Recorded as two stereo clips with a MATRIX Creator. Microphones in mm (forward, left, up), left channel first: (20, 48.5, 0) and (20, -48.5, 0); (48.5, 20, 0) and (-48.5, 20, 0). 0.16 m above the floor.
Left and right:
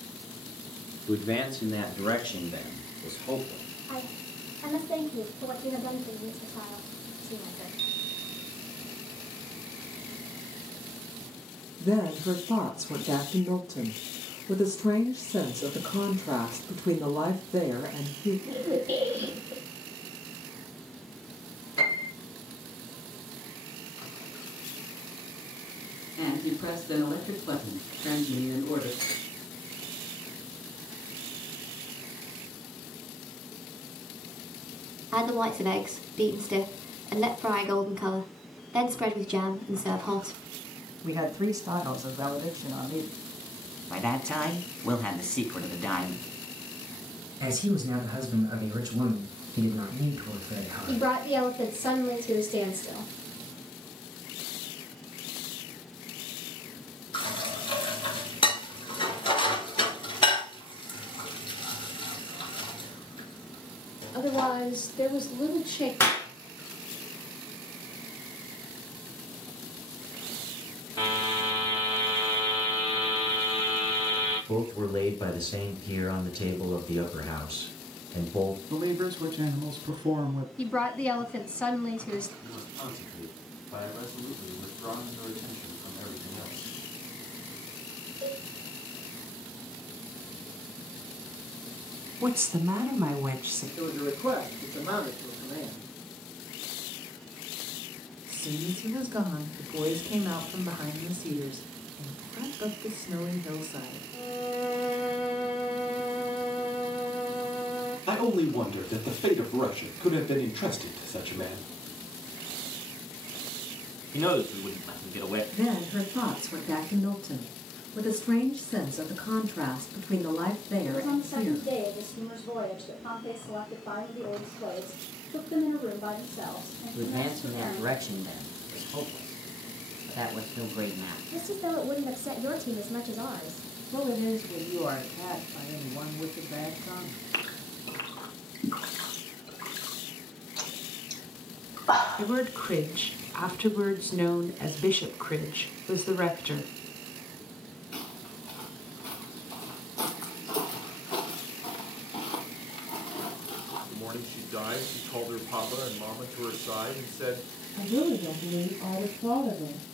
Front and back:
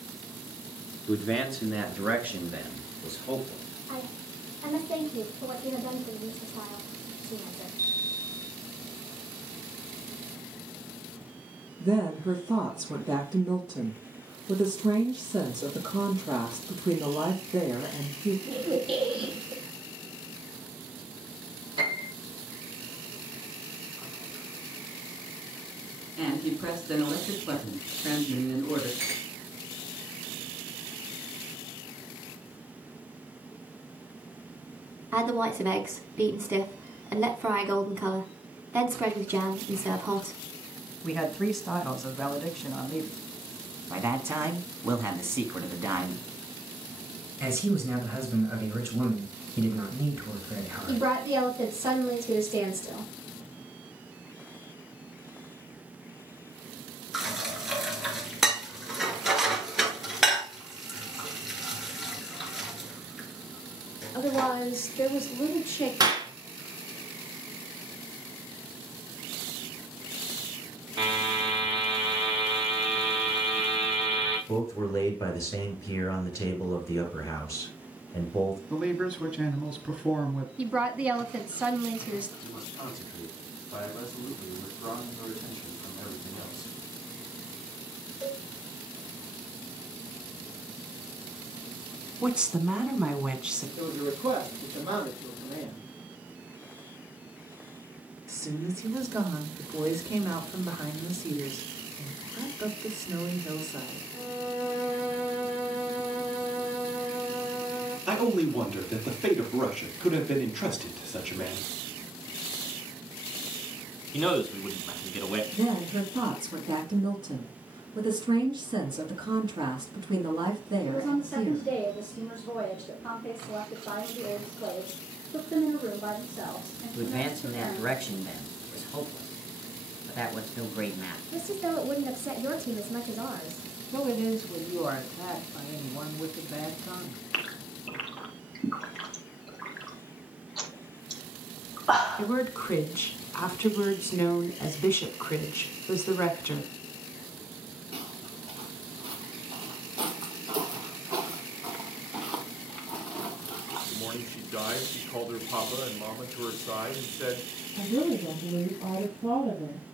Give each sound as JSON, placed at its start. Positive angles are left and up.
{"t": 1.1, "sound": "a man speaking", "azimuth_deg": 75, "distance_m": 1.9}
{"t": 3.9, "sound": "a woman speaking", "azimuth_deg": 145, "distance_m": 5.5}
{"t": 7.8, "sound": "a chime", "azimuth_deg": -115, "distance_m": 1.3}
{"t": 11.8, "sound": "a woman speaking", "azimuth_deg": 140, "distance_m": 3.5}
{"t": 18.4, "sound": "a squeak", "azimuth_deg": -155, "distance_m": 1.2}
{"t": 21.8, "sound": "a piano", "azimuth_deg": 145, "distance_m": 5.5}
{"t": 26.2, "sound": "a man speaking", "azimuth_deg": 100, "distance_m": 2.5}
{"t": 29.0, "sound": "a clink", "azimuth_deg": 120, "distance_m": 1.8}
{"t": 35.1, "sound": "a woman speaking", "azimuth_deg": -155, "distance_m": 1.3}
{"t": 41.0, "sound": "a man speaking", "azimuth_deg": -90, "distance_m": 1.4}
{"t": 43.9, "sound": "a man speaking", "azimuth_deg": 155, "distance_m": 1.2}
{"t": 47.4, "sound": "a man speaking", "azimuth_deg": -125, "distance_m": 2.0}
{"t": 50.9, "sound": "a woman speaking", "azimuth_deg": 120, "distance_m": 4.0}
{"t": 57.1, "sound": "dishes clattering", "azimuth_deg": 95, "distance_m": 1.4}
{"t": 64.1, "sound": "a woman speaking", "azimuth_deg": 60, "distance_m": 2.5}
{"t": 66.0, "sound": "a clap", "azimuth_deg": 150, "distance_m": 2.0}
{"t": 71.0, "sound": "a buzzer", "azimuth_deg": 130, "distance_m": 3.5}
{"t": 74.5, "sound": "a man speaking", "azimuth_deg": 55, "distance_m": 3.0}
{"t": 78.7, "sound": "a man speaking", "azimuth_deg": -105, "distance_m": 1.6}
{"t": 80.6, "sound": "a woman speaking", "azimuth_deg": 135, "distance_m": 1.0}
{"t": 82.4, "sound": "a man speaking", "azimuth_deg": 155, "distance_m": 5.5}
{"t": 88.2, "sound": "a cowbell", "azimuth_deg": -100, "distance_m": 1.2}
{"t": 92.2, "sound": "a woman speaking", "azimuth_deg": -115, "distance_m": 1.1}
{"t": 93.8, "sound": "a man speaking", "azimuth_deg": 140, "distance_m": 5.0}
{"t": 98.3, "sound": "a woman speaking", "azimuth_deg": -150, "distance_m": 1.9}
{"t": 104.1, "sound": "a violin", "azimuth_deg": 110, "distance_m": 5.5}
{"t": 108.1, "sound": "a man speaking", "azimuth_deg": 95, "distance_m": 3.5}
{"t": 114.1, "sound": "a man speaking", "azimuth_deg": 85, "distance_m": 1.1}
{"t": 115.5, "sound": "a woman speaking", "azimuth_deg": 165, "distance_m": 2.5}
{"t": 120.9, "sound": "a woman speaking", "azimuth_deg": 75, "distance_m": 3.0}
{"t": 127.0, "sound": "a man speaking", "azimuth_deg": -90, "distance_m": 1.3}
{"t": 131.3, "sound": "a woman speaking", "azimuth_deg": -130, "distance_m": 1.4}
{"t": 133.9, "sound": "a man speaking", "azimuth_deg": 100, "distance_m": 1.4}
{"t": 137.3, "sound": "a gasp", "azimuth_deg": 90, "distance_m": 2.0}
{"t": 142.2, "sound": "a woman speaking", "azimuth_deg": 35, "distance_m": 1.1}
{"t": 147.9, "sound": "footsteps", "azimuth_deg": 170, "distance_m": 3.5}
{"t": 153.9, "sound": "a man speaking", "azimuth_deg": -135, "distance_m": 1.3}
{"t": 157.8, "sound": "a woman speaking", "azimuth_deg": 165, "distance_m": 4.0}